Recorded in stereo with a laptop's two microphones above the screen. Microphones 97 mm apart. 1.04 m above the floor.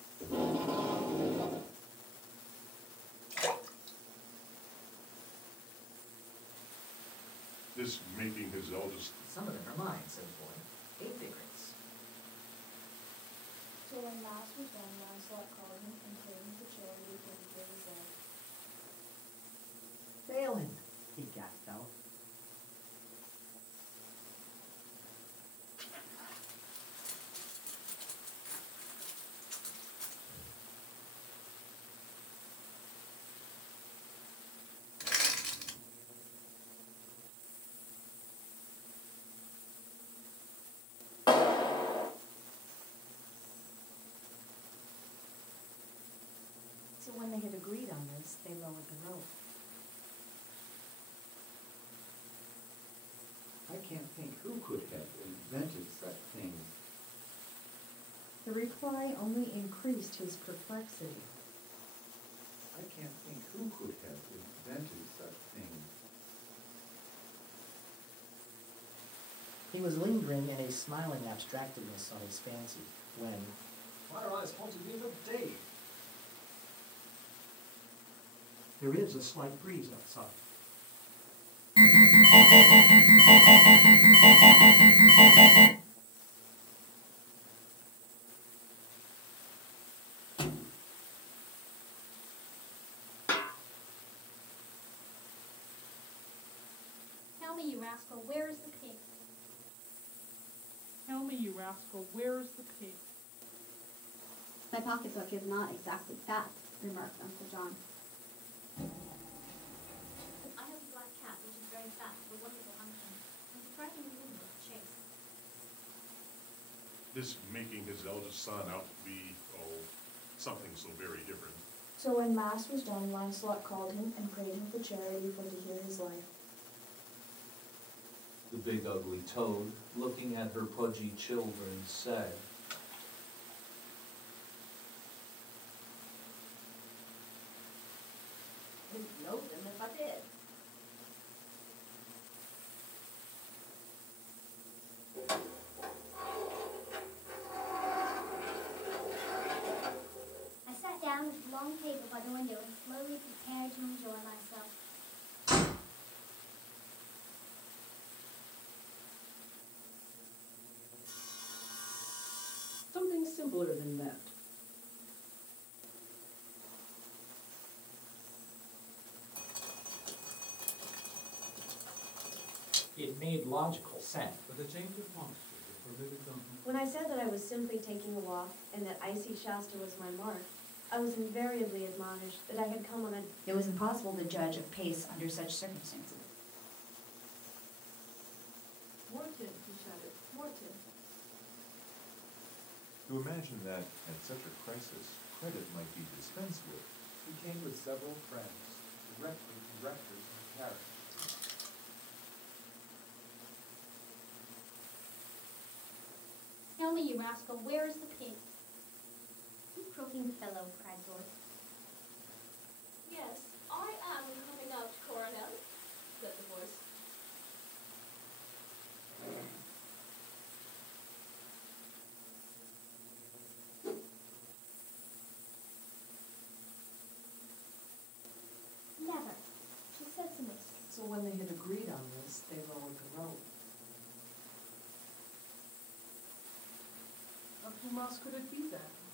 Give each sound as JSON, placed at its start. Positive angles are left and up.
{"t": 0.2, "sound": "tape being pulled", "side_deg": -20, "distance_m": 0.8}
{"t": 3.3, "sound": "a splash", "side_deg": 10, "distance_m": 1.5}
{"t": 7.8, "sound": "a man speaking", "side_deg": 20, "distance_m": 1.0}
{"t": 9.2, "sound": "a man speaking", "side_deg": 30, "distance_m": 1.2}
{"t": 13.8, "sound": "a woman speaking", "side_deg": -45, "distance_m": 0.8}
{"t": 20.3, "sound": "a man speaking", "side_deg": 15, "distance_m": 0.5}
{"t": 25.8, "sound": "a zipper", "side_deg": 5, "distance_m": 0.6}
{"t": 30.3, "sound": "breathing", "side_deg": 60, "distance_m": 1.3}
{"t": 35.0, "sound": "crushing", "side_deg": 5, "distance_m": 1.3}
{"t": 41.3, "sound": "a clap", "side_deg": 45, "distance_m": 0.6}
{"t": 47.0, "sound": "a woman speaking", "side_deg": -5, "distance_m": 0.8}
{"t": 53.7, "sound": "a man speaking", "side_deg": -25, "distance_m": 1.2}
{"t": 58.5, "sound": "a woman speaking", "side_deg": 45, "distance_m": 0.7}
{"t": 62.7, "sound": "a man speaking", "side_deg": 20, "distance_m": 1.2}
{"t": 69.7, "sound": "a man speaking", "side_deg": -50, "distance_m": 0.5}
{"t": 74.1, "sound": "a man speaking", "side_deg": -55, "distance_m": 1.5}
{"t": 78.8, "sound": "a man speaking", "side_deg": -15, "distance_m": 1.3}
{"t": 81.8, "sound": "an alarm", "side_deg": 65, "distance_m": 0.6}
{"t": 90.4, "sound": "a thud", "side_deg": 60, "distance_m": 0.6}
{"t": 93.3, "sound": "a snare drum", "side_deg": 20, "distance_m": 0.6}
{"t": 97.4, "sound": "a woman speaking", "side_deg": -5, "distance_m": 1.4}
{"t": 101.1, "sound": "a woman speaking", "side_deg": -20, "distance_m": 0.5}
{"t": 104.7, "sound": "a woman speaking", "side_deg": 50, "distance_m": 0.8}
{"t": 108.8, "sound": "typing on a keyboard", "side_deg": 20, "distance_m": 1.4}
{"t": 110.6, "sound": "a woman speaking", "side_deg": 0, "distance_m": 0.7}
{"t": 117.1, "sound": "a man speaking", "side_deg": -5, "distance_m": 0.5}
{"t": 122.0, "sound": "a woman speaking", "side_deg": 45, "distance_m": 0.8}
{"t": 128.5, "sound": "a man speaking", "side_deg": -45, "distance_m": 1.1}
{"t": 132.6, "sound": "a splash", "side_deg": -15, "distance_m": 0.9}
{"t": 138.9, "sound": "a woman speaking", "side_deg": 75, "distance_m": 1.2}
{"t": 145.1, "sound": "keys jangling", "side_deg": -25, "distance_m": 1.0}
{"t": 150.7, "sound": "a woman speaking", "side_deg": -55, "distance_m": 1.4}
{"t": 155.5, "sound": "a door slam", "side_deg": -40, "distance_m": 0.8}
{"t": 161.1, "sound": "sawing", "side_deg": 45, "distance_m": 0.7}
{"t": 162.9, "sound": "a woman speaking", "side_deg": 35, "distance_m": 0.7}
{"t": 169.3, "sound": "dripping", "side_deg": -55, "distance_m": 1.3}
{"t": 173.0, "sound": "a man speaking", "side_deg": 15, "distance_m": 1.5}
{"t": 174.5, "sound": "a man speaking", "side_deg": 5, "distance_m": 0.6}
{"t": 176.6, "sound": "a woman speaking", "side_deg": 10, "distance_m": 1.4}
{"t": 183.5, "sound": "a woman speaking", "side_deg": 5, "distance_m": 0.5}
{"t": 189.1, "sound": "a woman speaking", "side_deg": 20, "distance_m": 1.4}
{"t": 193.1, "sound": "a man speaking", "side_deg": 35, "distance_m": 0.7}
{"t": 197.2, "sound": "a man speaking", "side_deg": -70, "distance_m": 1.3}
{"t": 201.1, "sound": "crushing", "side_deg": 15, "distance_m": 1.6}
{"t": 206.8, "sound": "a woman speaking", "side_deg": 60, "distance_m": 1.1}
{"t": 209.8, "sound": "a woman speaking", "side_deg": 5, "distance_m": 0.9}
{"t": 213.0, "sound": "a woman speaking", "side_deg": 55, "distance_m": 0.9}
{"t": 219.1, "sound": "a drawer", "side_deg": -60, "distance_m": 1.2}
{"t": 223.8, "sound": "a whoosh", "side_deg": 25, "distance_m": 0.9}
{"t": 229.0, "sound": "a woman speaking", "side_deg": 40, "distance_m": 0.7}
{"t": 230.9, "sound": "a woman speaking", "side_deg": 20, "distance_m": 1.3}
{"t": 237.6, "sound": "a woman speaking", "side_deg": 40, "distance_m": 0.8}